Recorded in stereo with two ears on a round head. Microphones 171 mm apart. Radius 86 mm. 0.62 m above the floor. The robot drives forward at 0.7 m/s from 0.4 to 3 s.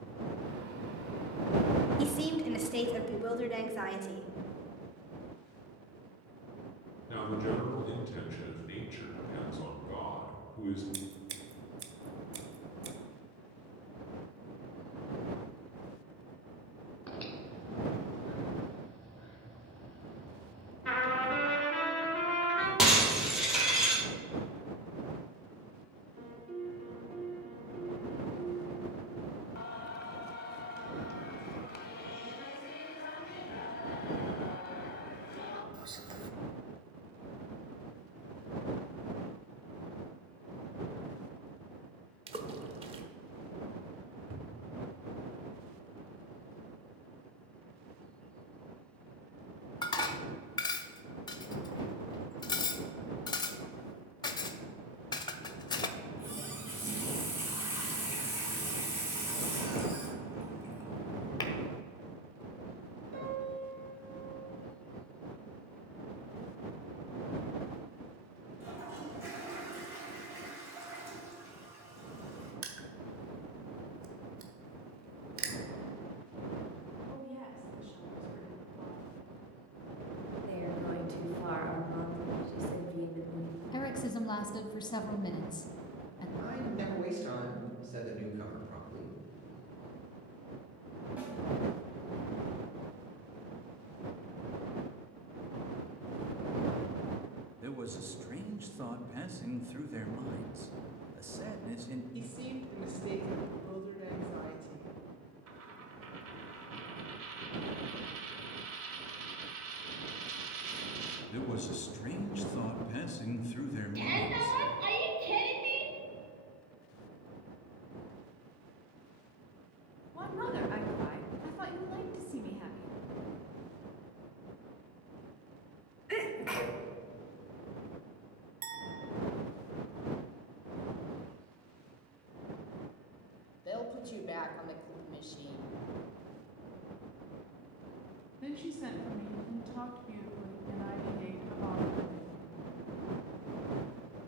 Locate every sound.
2.0 s a woman speaking: centre (ahead or behind), 0.7 m
7.1 s a man speaking: 40° left (ahead or behind), 2.5 m
10.9 s scissors: 75° right (ahead or behind), 0.9 m
17.1 s breathing: 5° left (ahead or behind), 2.5 m
20.9 s a trumpet: 5° left (ahead or behind), 2 m
22.8 s breaking glass: centre (ahead or behind), 2 m
26.2 s a piano: 35° right (ahead or behind), 1.0 m
29.6 s singing: 50° left (ahead or behind), 0.7 m
35.7 s whispering: 20° right (ahead or behind), 0.7 m
42.3 s a splash: 30° right (ahead or behind), 0.7 m
44.3 s a cupboard door: 70° right (ahead or behind), 0.7 m
49.8 s dishes clattering: 20° left (ahead or behind), 0.5 m
56.0 s a running tap: 15° right (ahead or behind), 2 m
61.4 s tapping: 20° left (ahead or behind), 1.0 m
63.1 s a piano: 60° right (ahead or behind), 2.5 m
68.6 s a toilet flushing: 15° right (ahead or behind), 2.5 m
72.6 s crushing: 75° right (ahead or behind), 1.2 m
77.1 s a woman speaking: 5° right (ahead or behind), 3 m
80.5 s a woman speaking: 70° right (ahead or behind), 1.8 m
83.7 s a woman speaking: 20° left (ahead or behind), 0.6 m
86.4 s a man speaking: 40° right (ahead or behind), 1.5 m
91.2 s a snare drum: 10° right (ahead or behind), 1.9 m
97.6 s a man speaking: 10° right (ahead or behind), 0.6 m
102.1 s a woman speaking: 25° right (ahead or behind), 0.6 m
105.5 s a dropped coin: 75° right (ahead or behind), 1.1 m
111.3 s a man speaking: 35° left (ahead or behind), 0.8 m
114.0 s a shout: 50° right (ahead or behind), 1.7 m
120.1 s a woman speaking: 10° right (ahead or behind), 1.0 m
126.1 s a sneeze: 5° right (ahead or behind), 1.3 m
128.6 s a clink: 40° right (ahead or behind), 0.8 m
133.7 s a woman speaking: 20° left (ahead or behind), 0.8 m
138.4 s a woman speaking: 5° right (ahead or behind), 0.8 m